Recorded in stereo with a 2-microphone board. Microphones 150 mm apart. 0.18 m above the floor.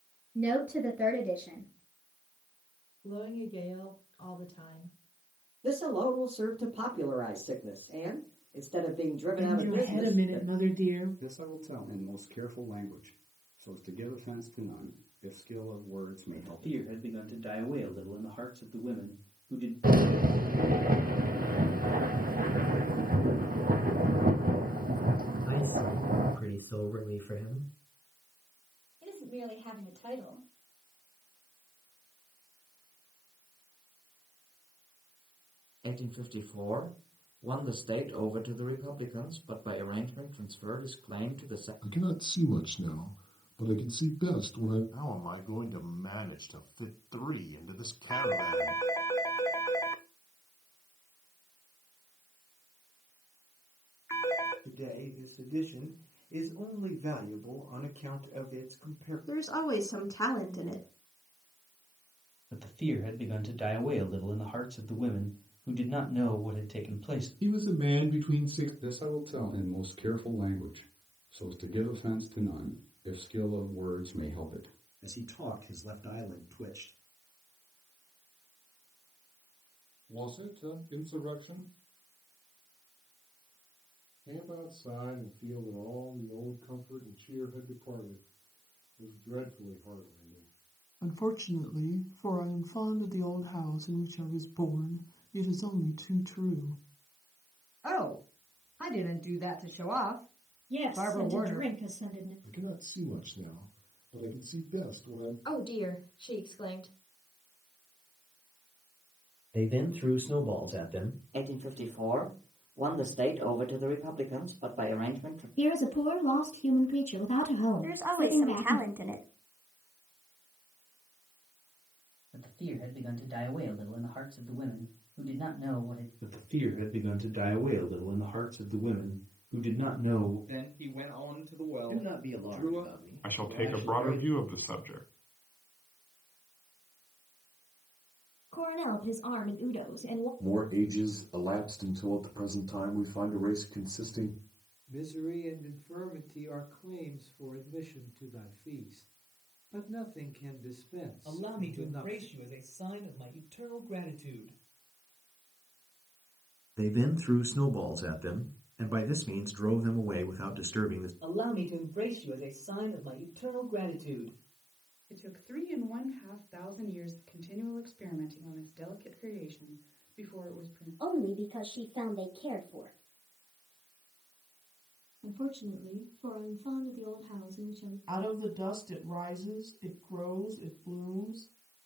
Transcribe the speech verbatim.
Note to the third edition. Blowing a gale all the time. This alone will serve to popularize sickness, and instead of being driven and out of business... Ahead a minute, mother dear. This I will tell in most careful language, so as to give offense to none, if skill of words may help. Fear had begun to die away a little in the hearts of the women who did... I said pretty soberly for him. It isn't merely having a title. eighteen fifty-four won the state over to the Republicans, but by arrangement transferred his claim to the second. I cannot see much now, but I can see best when I... How am I going to manage to fit three into this caravan? Today, this edition is only valuable on account of its comparison. There's always some talent in it. But the fear had begun to die away a little in the hearts of the women who did not know what had taken place. He was a man between six... This I will tell in most careful language, so as to give offense to none, if skill of words may help it. As he talked, his left eyelid twitched. Was it an insurrection? Camp outside and feel that all the old comfort and cheer had departed was dreadfully heart-rending. Unfortunately, for I am fond of the old house in which I was born, it is only too true. Oh, I didn't do that to show off. Yes, Barbara and Warner. Drink ascended. I cannot see much now, but I can see best when I... Oh dear, she exclaimed. They then threw snowballs at them. eighteen fifty-four won the state over to the Republicans, but by arrangement... Here is a poor, lost human creature without a home. There's always some talent in it. But the fear had begun to die away a little in the hearts of the women who did not know what had... But the fear had begun to die away a little in the hearts of the women who did not know... Then he went on to the well. Do not be alarmed about me. I shall take a broader view of the subject. Coronel put his arm in Udo's and... More ages elapsed until at the present time we find a race consisting... Misery and infirmity are claims for admission to thy feast, but nothing can dispense. Allow me to embrace you as a sign of my eternal gratitude. They then threw snowballs at them, and by this means drove them away without disturbing the... Allow me to embrace you as a sign of my eternal gratitude. It took three and one half thousand years of continual experimenting on this delicate creation before it was printed. Only because she found they cared for it. Unfortunately, for I am fond of the old house in which I was... Out of the dust it rises, it grows, it blooms,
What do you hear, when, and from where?
0.3 s a woman speaking: 10° right (ahead or behind), 3 m
3.0 s a woman speaking: 30° left (ahead or behind), 2.5 m
5.6 s a man speaking: 40° right (ahead or behind), 4.5 m
9.4 s a woman speaking: 60° right (ahead or behind), 3 m
11.2 s a man speaking: 60° right (ahead or behind), 3 m
16.4 s a man speaking: 30° right (ahead or behind), 2.5 m
19.8 s a crack: 80° right, 1.5 m
25.5 s a man speaking: 10° left (ahead or behind), 2 m
29.0 s a woman speaking: 45° right (ahead or behind), 5 m
35.8 s a man speaking: 35° right (ahead or behind), 2.5 m
41.8 s a man speaking: 30° left (ahead or behind), 1.5 m
44.9 s a man speaking: 30° left (ahead or behind), 1.1 m
48.1 s a phone ringing: 20° left (ahead or behind), 0.7 m
54.6 s a man speaking: 50° right (ahead or behind), 4.5 m
59.3 s a woman speaking: 25° left (ahead or behind), 2 m
62.5 s a man speaking: 5° right (ahead or behind), 3.5 m
67.4 s a man speaking: 40° right (ahead or behind), 1.8 m
68.8 s a man speaking: 35° right (ahead or behind), 3 m
75.0 s a man speaking: 20° right (ahead or behind), 3 m
80.1 s a man speaking: 35° right (ahead or behind), 3 m
84.3 s a man speaking: 30° right (ahead or behind), 4 m
91.0 s a woman speaking: 25° left (ahead or behind), 1.1 m
97.8 s a woman speaking: 5° right (ahead or behind), 1.6 m
100.7 s a woman speaking: 50° right (ahead or behind), 2.5 m
102.4 s a man speaking: 60° right (ahead or behind), 2.5 m
105.5 s a woman speaking: 35° left (ahead or behind), 2.5 m
109.5 s a man speaking: 10° right (ahead or behind), 4 m
111.3 s a man speaking: 50° right (ahead or behind), 5 m
115.6 s a woman speaking: 50° left (ahead or behind), 1.8 m
117.8 s a woman speaking: 15° right (ahead or behind), 1.2 m
122.3 s a man speaking: 35° right (ahead or behind), 5 m
126.2 s a man speaking: 55° right (ahead or behind), 3 m
130.5 s a man speaking: 55° right (ahead or behind), 2.5 m
131.9 s a man speaking: 65° right (ahead or behind), 2.5 m
133.2 s a man speaking: 10° left (ahead or behind), 1.8 m
138.5 s a woman speaking: 45° left (ahead or behind), 1.6 m
140.4 s a man speaking: 25° right (ahead or behind), 3 m
144.9 s a man speaking: 5° left (ahead or behind), 2.5 m
151.2 s a man speaking: 55° right (ahead or behind), 3 m
156.8 s a man speaking: 20° right (ahead or behind), 1.8 m
161.2 s a man speaking: 50° right (ahead or behind), 5.5 m
165.1 s a woman speaking: 5° right (ahead or behind), 3.5 m
171.0 s a woman speaking: 35° right (ahead or behind), 4.5 m
175.2 s a woman speaking: 40° right (ahead or behind), 1.3 m
178.1 s a woman speaking: 25° right (ahead or behind), 3.5 m